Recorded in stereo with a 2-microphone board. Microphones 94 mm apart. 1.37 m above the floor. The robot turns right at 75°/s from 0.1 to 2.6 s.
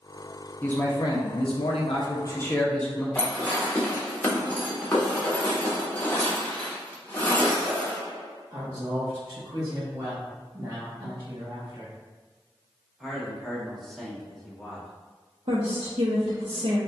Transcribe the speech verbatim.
He's my friend, and this morning offered to share his I resolved to quiz him well, now and hereafter. Heart of the Cardinal sank as he walked. First he lifted the stairs.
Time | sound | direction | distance
0.6 | a man speaking | 20° left | 0.8 m
3.1 | dishes clattering | 15° left (ahead or behind) | 1.2 m
8.5 | a woman speaking | 35° right (ahead or behind) | 1.1 m
13.0 | a man speaking | 5° left (ahead or behind) | 1.2 m
15.5 | a woman speaking | 80° right | 0.8 m